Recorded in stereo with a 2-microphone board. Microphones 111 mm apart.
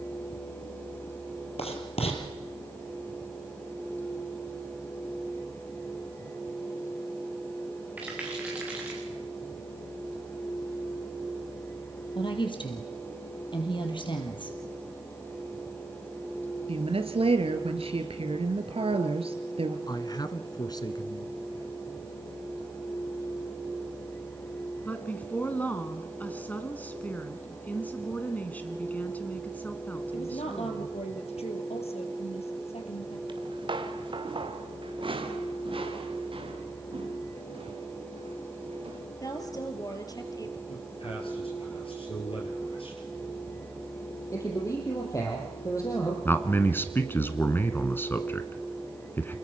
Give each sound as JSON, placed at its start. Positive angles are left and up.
{"t": 1.6, "sound": "writing", "side_deg": 65, "distance_m": 4.0}
{"t": 8.0, "sound": "a rattle", "side_deg": -15, "distance_m": 7.5}
{"t": 12.2, "sound": "a woman speaking", "side_deg": 45, "distance_m": 4.0}
{"t": 16.7, "sound": "a woman speaking", "side_deg": -60, "distance_m": 2.5}
{"t": 19.9, "sound": "a man speaking", "side_deg": 40, "distance_m": 1.3}
{"t": 24.9, "sound": "a woman speaking", "side_deg": 15, "distance_m": 1.6}
{"t": 30.1, "sound": "a woman speaking", "side_deg": 70, "distance_m": 3.5}
{"t": 33.3, "sound": "footsteps", "side_deg": -45, "distance_m": 3.0}
{"t": 39.2, "sound": "a woman speaking", "side_deg": 35, "distance_m": 3.0}
{"t": 40.7, "sound": "a man speaking", "side_deg": 55, "distance_m": 3.0}
{"t": 44.3, "sound": "a man speaking", "side_deg": 30, "distance_m": 3.5}
{"t": 46.2, "sound": "a man speaking", "side_deg": 20, "distance_m": 1.3}